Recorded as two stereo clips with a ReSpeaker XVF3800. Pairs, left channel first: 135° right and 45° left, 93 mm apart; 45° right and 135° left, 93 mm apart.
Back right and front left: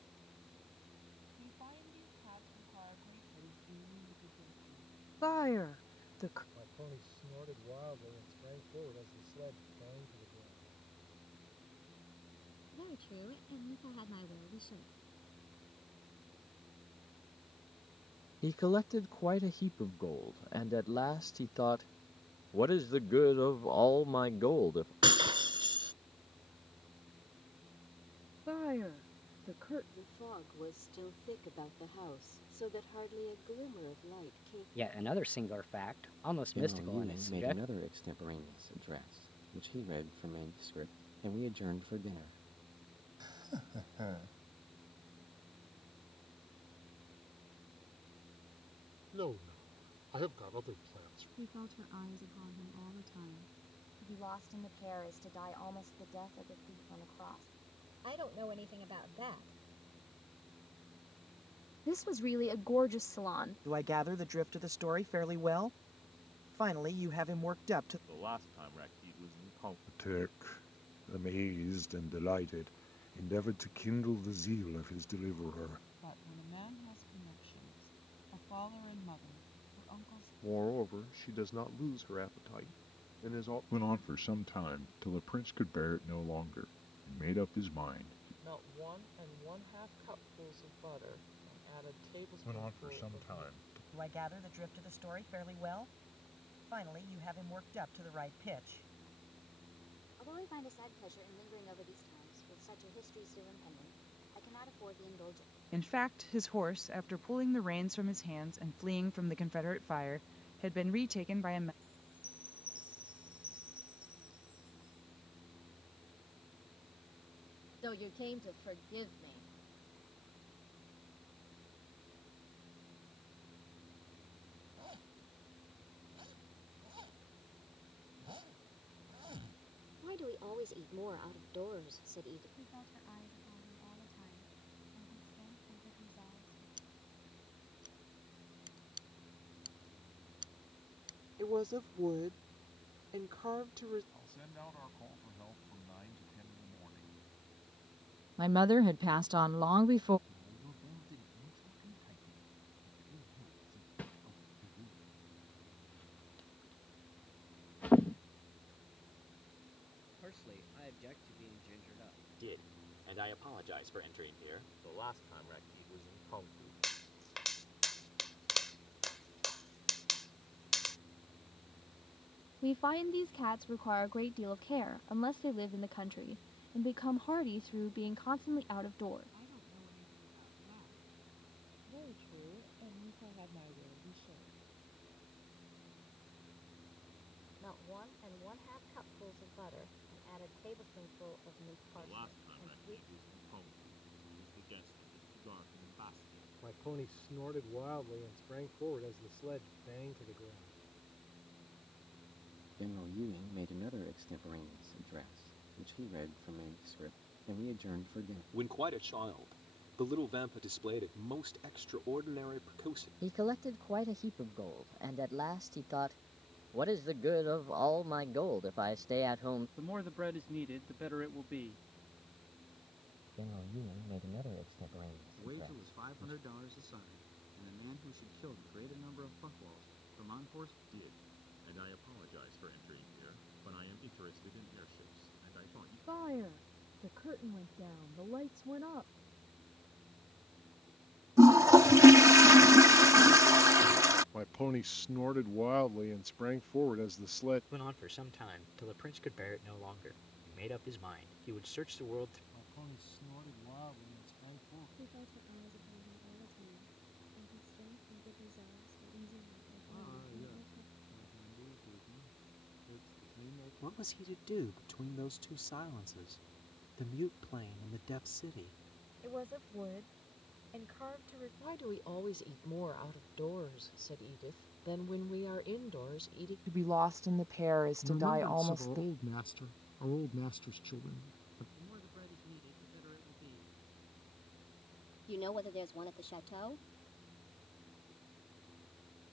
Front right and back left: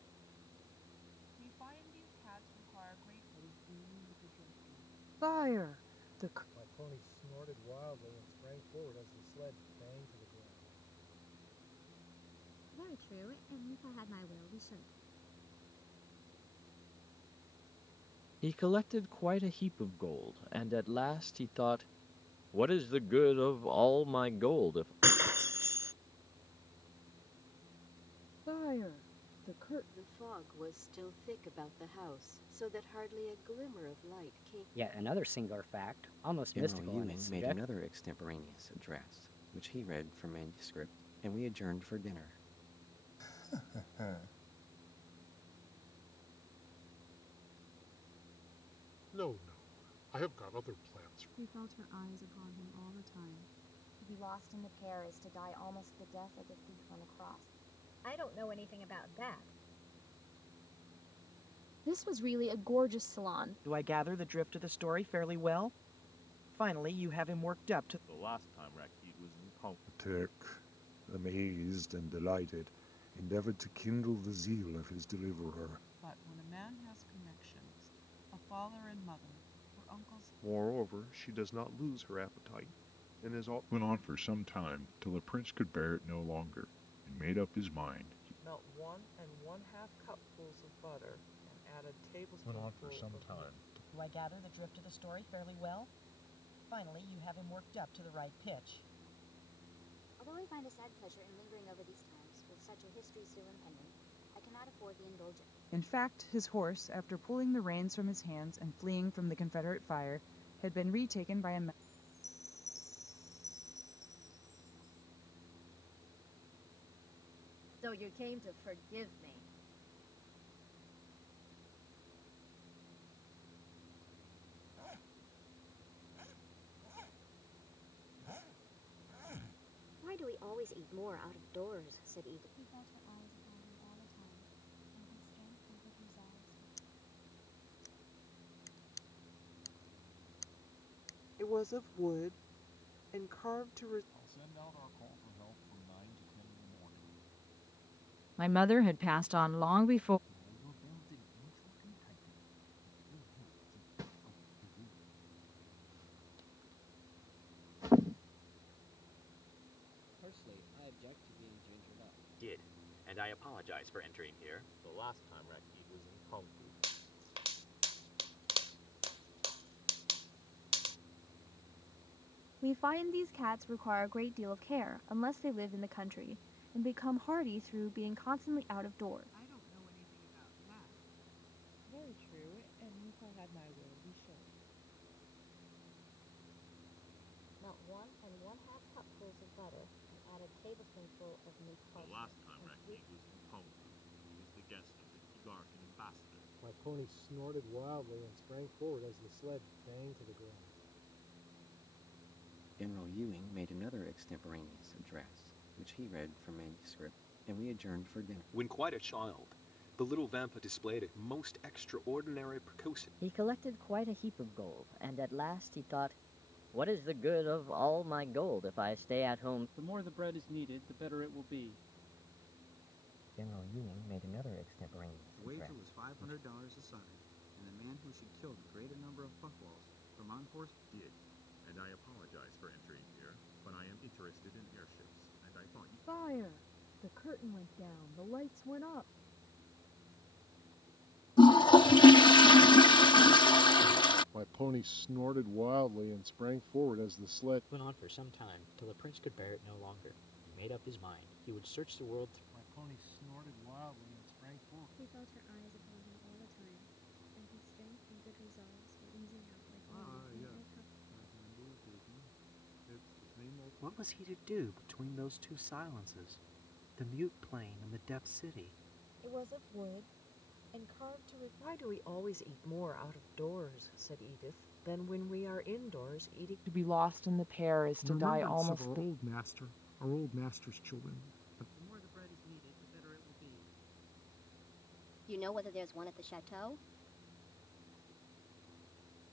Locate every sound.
1.4 s a woman speaking: 55° left
3.3 s a woman speaking: 60° left
5.2 s a woman speaking: 175° left
6.5 s a man speaking: 15° left
12.7 s a woman speaking: 105° right
18.4 s a man speaking: 125° right
25.0 s breaking glass: 75° left
28.5 s a woman speaking: 25° right
29.9 s a woman speaking: 140° right
34.8 s a man speaking: 165° left
36.5 s a man speaking: 45° left
43.2 s laughter: 5° left
49.1 s a man speaking: 35° left
51.4 s a woman speaking: 85° left
54.0 s a woman speaking: 90° right
58.0 s a woman speaking: 25° left
61.9 s a woman speaking: 175° left
63.6 s a man speaking: 75° left
68.1 s a man speaking: straight ahead
69.9 s a man speaking: 175° left
76.0 s a woman speaking: 130° right
80.4 s a man speaking: 135° right
83.7 s a man speaking: 145° right
88.4 s a woman speaking: 15° left
92.5 s a man speaking: 75° right
93.9 s a man speaking: 20° right
100.2 s a woman speaking: 90° right
105.7 s a woman speaking: 35° right
111.8 s a chime: 10° left
117.8 s a woman speaking: 165° right
124.8 s a zipper: 70° left
130.0 s a woman speaking: 70° left
132.6 s a woman speaking: 60° right
136.8 s scissors: 10° left
141.4 s a woman speaking: 10° left
144.1 s a man speaking: 55° right
148.4 s a woman speaking: 60° left
150.3 s a man speaking: 5° left
154.0 s a whoosh: 160° left
160.2 s a man speaking: 130° left
162.4 s a man speaking: 30° left
164.8 s a man speaking: 85° right
166.8 s a pop: 140° left
172.6 s a woman speaking: 165° right
179.3 s a woman speaking: 50° left
181.9 s a woman speaking: 25° left
187.6 s a woman speaking: 55° right
192.0 s a man speaking: 35° left
196.6 s a man speaking: 150° left
202.8 s a man speaking: 50° left
208.5 s a man speaking: 35° left
213.2 s a man speaking: 80° left
219.8 s a man speaking: 115° left
223.4 s a man speaking: 25° left
225.4 s a man speaking: 85° left
230.9 s a man speaking: 15° left
236.1 s a woman speaking: 10° left
241.4 s a toilet flushing: 10° right
244.3 s a man speaking: 135° left
247.7 s a man speaking: 45° right
252.5 s a man speaking: 150° right
255.0 s a woman speaking: 45° left
259.9 s a man speaking: 115° right
263.8 s a man speaking: 150° right
269.2 s a woman speaking: 115° left
271.6 s a woman speaking: 105° right
276.7 s a woman speaking: 75° left
278.0 s a man speaking: 110° right
281.8 s a man speaking: 75° left
285.3 s a woman speaking: 125° right